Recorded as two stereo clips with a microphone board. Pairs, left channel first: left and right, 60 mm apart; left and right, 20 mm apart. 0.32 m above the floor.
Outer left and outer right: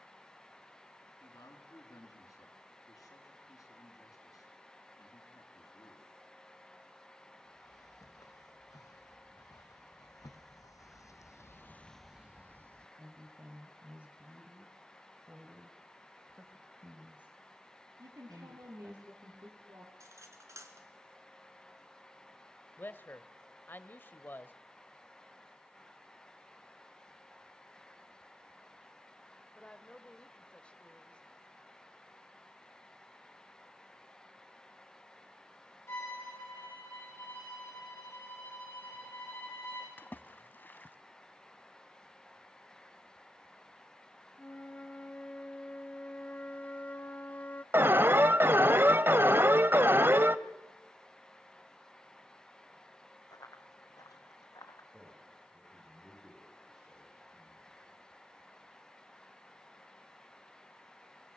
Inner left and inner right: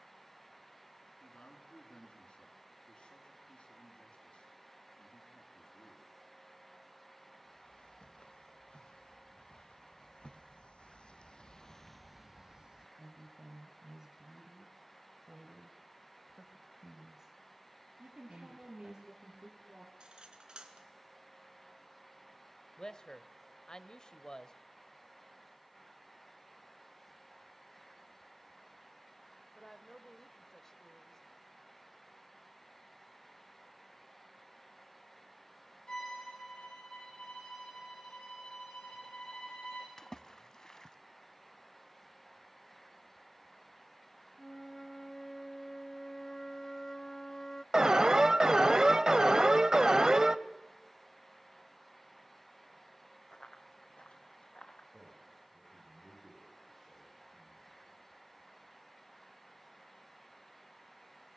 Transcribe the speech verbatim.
Without benefits, the short is invested in this type of rule. Everything is beauty, order, perfect peace. You can follow me as the complete walk. Bless her. I knew she was. But I have no belief in such theories.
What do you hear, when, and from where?
1.2 s a man speaking: 70° left (ahead or behind), 4.5 m
7.5 s footsteps: 85° left, 4 m; by 12.9 s 50° right (ahead or behind), 1.0 m
13.0 s a woman speaking: 25° right (ahead or behind), 1.6 m
18.0 s a woman speaking: 80° right, 6.5 m
20.0 s cutlery clinking: 60° right (ahead or behind), 2.5 m
22.8 s a man speaking: 35° left (ahead or behind), 1.0 m
29.6 s a woman speaking: 20° left (ahead or behind), 1.2 m
35.9 s a violin: 45° left (ahead or behind), 6.5 m
40.0 s a splash: 30° left (ahead or behind), 0.7 m
44.4 s a flute: 25° left (ahead or behind), 0.6 m
47.7 s an alarm: 40° right (ahead or behind), 0.8 m
53.3 s running footsteps: 75° left (ahead or behind), 3 m; by 54.8 s 85° left, 4 m
54.9 s a man speaking: 5° right (ahead or behind), 9 m